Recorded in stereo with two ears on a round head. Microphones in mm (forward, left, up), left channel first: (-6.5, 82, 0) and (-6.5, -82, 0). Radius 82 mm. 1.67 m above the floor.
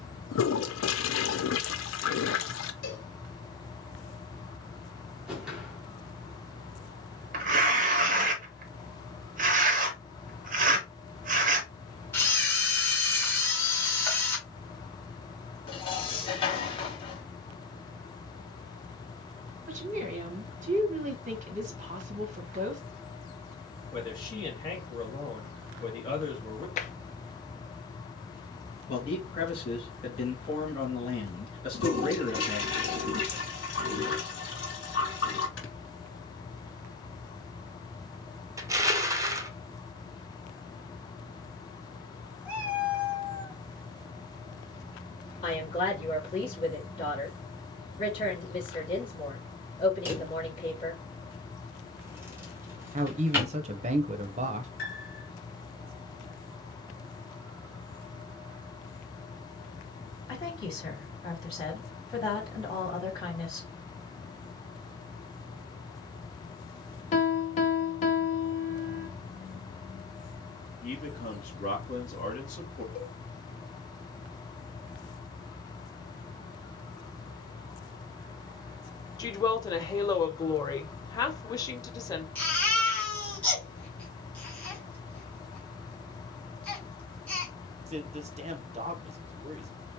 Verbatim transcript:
Miriam, do you really think it is possible for ghosts? Whether she and Hank were alone, or the others were with them. While deep crevices had been formed on the land, a still greater effect. I am glad you are pleased with it, daughter, returned Mister Dinsmore, opening the morning paper. How even such a banquet of Bach. I thank you, sir, Arthur said, for that and all other kindness. He becomes Rockland's ardent supporter. She dwelt in a halo of glory, half wishing to descend. This damn dog just worries me.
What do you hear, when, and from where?
0.3 s a toilet flushing: 80° left, 0.5 m
2.8 s a cowbell: 50° left (ahead or behind), 1.4 m
5.3 s a whoosh: 5° right (ahead or behind), 1.4 m
7.3 s tearing paper: 45° right (ahead or behind), 0.8 m
12.1 s a camera shutter: 10° left (ahead or behind), 1.7 m
15.7 s dishes clattering: 30° left (ahead or behind), 1.0 m
19.7 s a woman speaking: 40° right (ahead or behind), 1.4 m
23.9 s a man speaking: 25° left (ahead or behind), 2.5 m
26.8 s tapping: 40° left (ahead or behind), 0.5 m
28.9 s a man speaking: 30° left (ahead or behind), 1.8 m
31.7 s a toilet flushing: 65° left (ahead or behind), 2.5 m
35.6 s snoring: 75° left (ahead or behind), 2 m
38.6 s crushing: 20° right (ahead or behind), 0.6 m
42.5 s a cat meowing: 10° right (ahead or behind), 1.1 m
45.4 s a woman speaking: 30° left (ahead or behind), 2 m
50.0 s a drawer: 10° right (ahead or behind), 2 m
52.9 s a man speaking: 35° right (ahead or behind), 0.6 m
54.8 s a piano: 60° left (ahead or behind), 2.5 m
60.3 s a woman speaking: 20° left (ahead or behind), 2.5 m
67.1 s a piano: 40° left (ahead or behind), 0.8 m
70.8 s a man speaking: 45° left (ahead or behind), 1.8 m
73.0 s a cowbell: 50° left (ahead or behind), 1.1 m
79.2 s a woman speaking: 20° left (ahead or behind), 0.9 m
82.3 s a baby crying: 10° left (ahead or behind), 1.8 m
87.9 s a man speaking: 35° right (ahead or behind), 0.7 m